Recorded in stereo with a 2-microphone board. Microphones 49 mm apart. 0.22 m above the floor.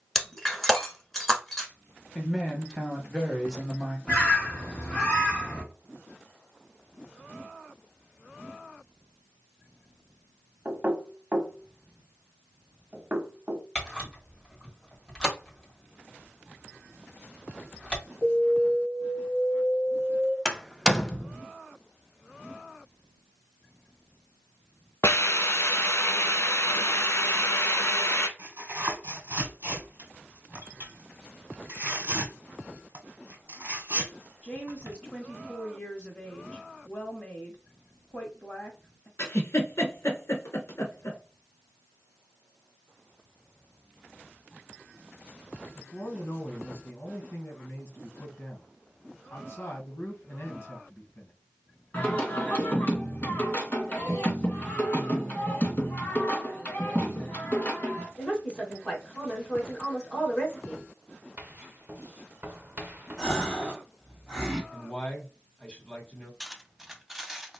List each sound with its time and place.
0.1 s breaking glass: 5° left (ahead or behind), 1.0 m
2.1 s a man speaking: 10° left (ahead or behind), 1.0 m
4.1 s a bird: 20° left (ahead or behind), 2.5 m
10.7 s knocking: 35° right (ahead or behind), 0.7 m
13.8 s a camera shutter: 15° left (ahead or behind), 1.7 m
18.2 s an alarm: 10° left (ahead or behind), 2.5 m
20.4 s a door slam: 10° left (ahead or behind), 0.7 m
25.0 s a hiss: 65° left (ahead or behind), 0.7 m
28.4 s tearing paper: 50° right (ahead or behind), 1.5 m
34.4 s a woman speaking: 20° left (ahead or behind), 1.4 m
39.2 s a giggle: 70° left (ahead or behind), 1.2 m
45.8 s a man speaking: 55° left (ahead or behind), 1.7 m
51.9 s singing: 45° left (ahead or behind), 2 m
58.2 s a woman speaking: 25° left (ahead or behind), 2.5 m
61.4 s writing: 30° right (ahead or behind), 1.4 m
63.2 s a gasp: 5° right (ahead or behind), 1.7 m
64.7 s a man speaking: 20° left (ahead or behind), 1.6 m
66.4 s cutlery clinking: 5° right (ahead or behind), 0.7 m